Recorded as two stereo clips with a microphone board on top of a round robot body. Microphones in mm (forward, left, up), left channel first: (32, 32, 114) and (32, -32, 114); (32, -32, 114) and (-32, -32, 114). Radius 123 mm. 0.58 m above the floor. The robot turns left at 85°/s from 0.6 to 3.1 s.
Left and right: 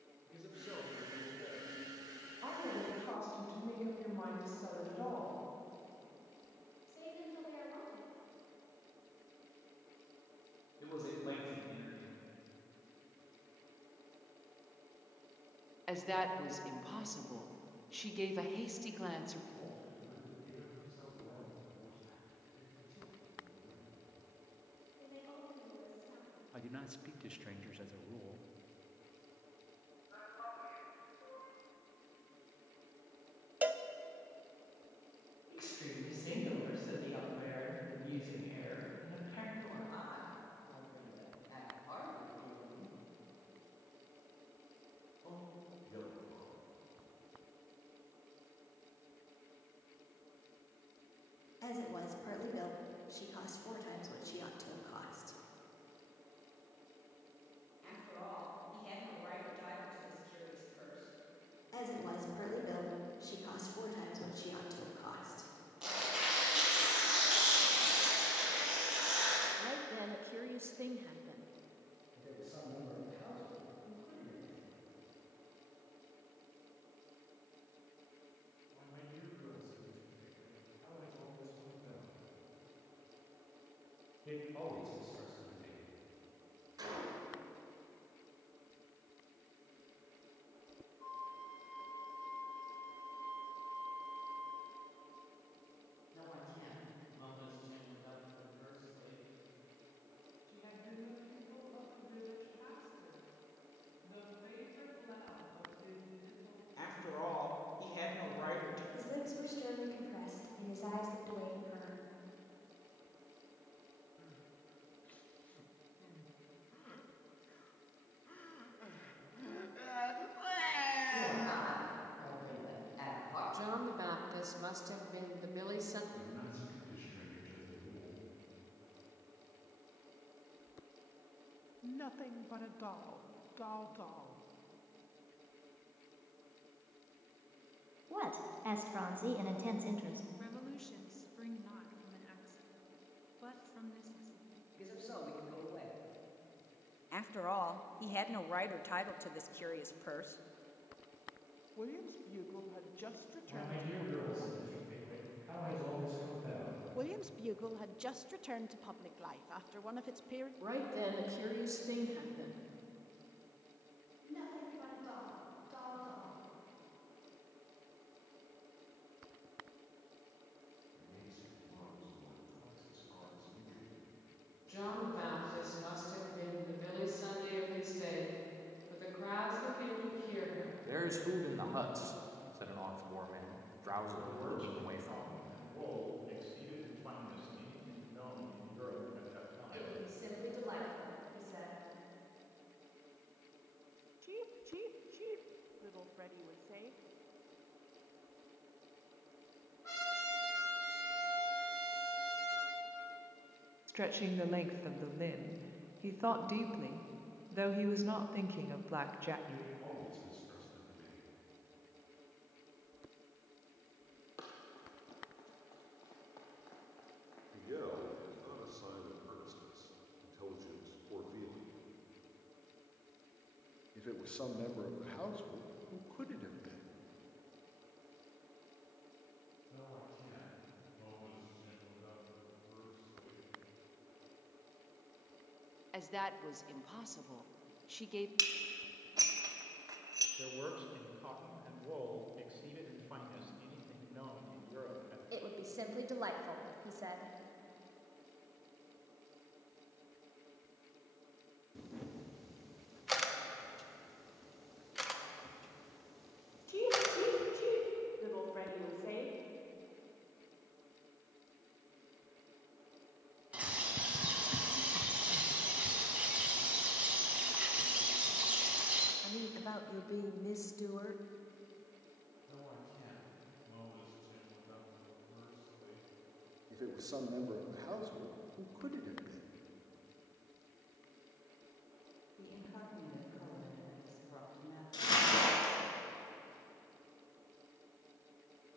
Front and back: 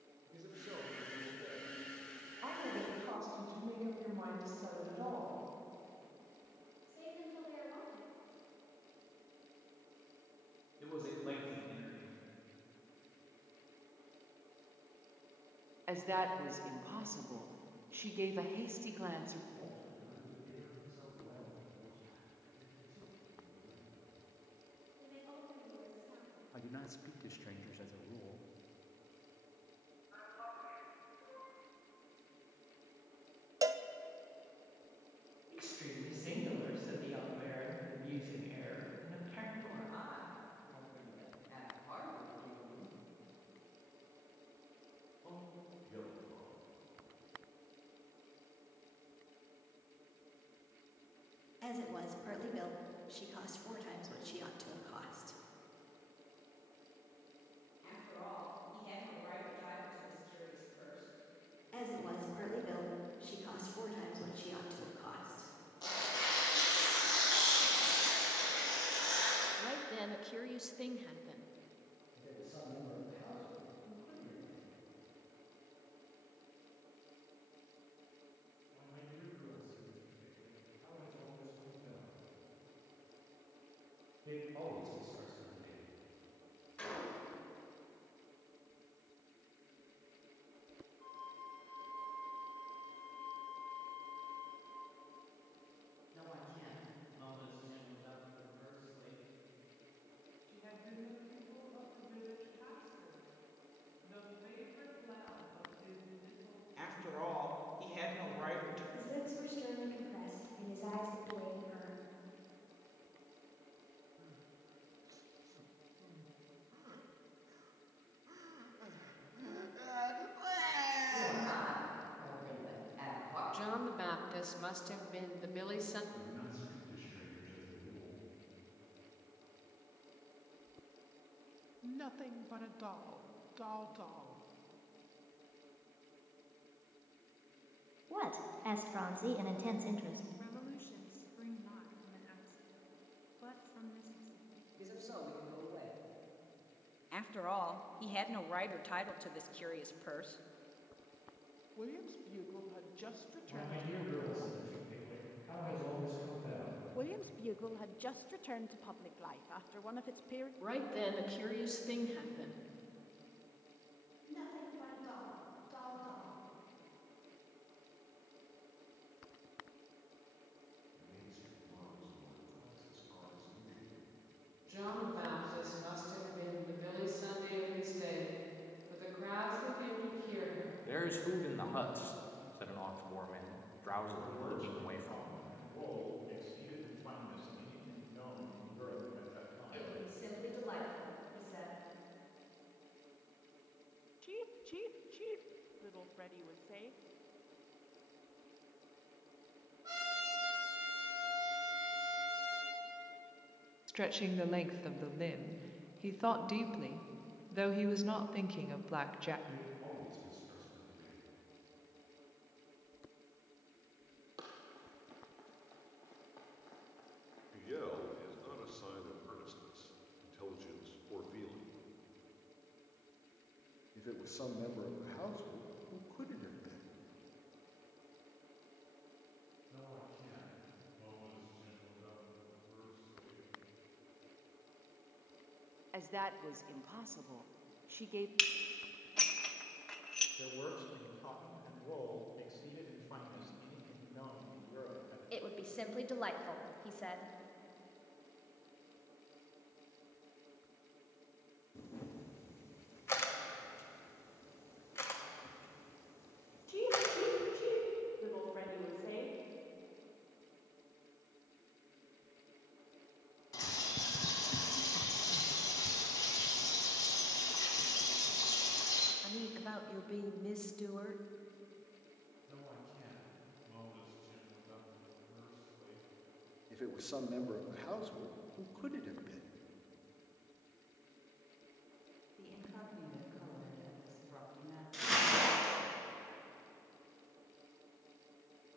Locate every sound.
0.3 s a man speaking: 170° right, 3 m; by 1.7 s 95° left, 3 m
2.4 s a woman speaking: 160° right, 3.5 m; by 5.5 s 140° left, 3.5 m
6.9 s a woman speaking: 50° left, 5 m
10.8 s a man speaking: 75° left, 3 m
15.9 s a woman speaking: straight behind, 1.2 m
19.5 s a man speaking: 130° left, 4.5 m
25.0 s a woman speaking: 115° left, 3 m
26.5 s a man speaking: 15° right, 1.1 m
30.1 s a man speaking: 70° left, 2.5 m
33.6 s a cowbell: 155° right, 0.5 m
35.5 s a woman speaking: 105° left, 4 m
39.5 s a woman speaking: 60° left, 4 m
45.2 s a man speaking: 70° left, 2.5 m
51.6 s a woman speaking: 85° left, 1.9 m
57.8 s a woman speaking: 10° left, 3.5 m
61.7 s a woman speaking: 70° left, 1.9 m
65.8 s tearing paper: 15° right, 4.5 m
69.6 s a woman speaking: 100° right, 1.1 m
72.2 s a man speaking: straight ahead, 4.5 m
78.7 s a man speaking: 45° left, 5.5 m
84.2 s a man speaking: 170° left, 2.5 m
86.8 s a gunshot: 65° right, 2 m
91.0 s a flute: 70° left, 3 m
96.1 s a man speaking: 65° left, 5.5 m
100.5 s a woman speaking: 60° left, 4.5 m
106.8 s a woman speaking: 95° left, 2.5 m
108.9 s a woman speaking: 55° left, 3 m
114.2 s crying: 155° left, 0.8 m
121.1 s a woman speaking: 110° left, 3.5 m
123.5 s a woman speaking: 80° right, 1.3 m
126.1 s a man speaking: 35° left, 5.5 m
131.8 s a woman speaking: 110° left, 0.9 m
138.1 s a woman speaking: 135° right, 1.2 m
140.4 s a woman speaking: 10° left, 1.3 m
144.7 s a man speaking: 160° left, 2.5 m
147.1 s a woman speaking: 60° left, 0.7 m
151.8 s a woman speaking: 55° left, 1.0 m
153.5 s a man speaking: 10° right, 4.5 m
156.9 s a woman speaking: 25° right, 0.6 m
160.6 s a woman speaking: 75° right, 1.7 m
164.2 s a woman speaking: 15° right, 4.5 m
170.9 s a man speaking: 95° left, 5 m
174.7 s a woman speaking: 130° left, 4.5 m
180.8 s a man speaking: 55° right, 1.4 m
184.2 s a man speaking: 15° right, 4.5 m
189.7 s a woman speaking: 50° right, 5 m
194.2 s a woman speaking: 65° right, 0.7 m
199.8 s a trumpet: 140° left, 5 m
203.9 s a woman speaking: 110° right, 0.9 m
209.5 s a man speaking: 160° left, 4.5 m
214.4 s running footsteps: 145° left, 1.3 m; by 218.4 s 25° left, 3.5 m
217.5 s a man speaking: 80° right, 1.8 m
223.9 s a man speaking: 20° left, 1.4 m
229.7 s a man speaking: 100° left, 3 m
235.9 s a woman speaking: 175° right, 0.7 m
238.4 s dishes clattering: 80° right, 1.1 m
240.4 s a man speaking: 20° right, 2 m
245.3 s a woman speaking: 75° right, 1.4 m
251.8 s a camera shutter: straight ahead, 1.5 m
256.7 s a woman speaking: 45° left, 2.5 m
263.5 s a bird: 25° right, 0.6 m
269.2 s a woman speaking: 80° left, 1.1 m
272.5 s a man speaking: 95° left, 3.5 m
276.7 s a man speaking: 95° right, 1.3 m
282.4 s a woman speaking: 85° left, 2.5 m
284.9 s crumpling: 90° left, 1.8 m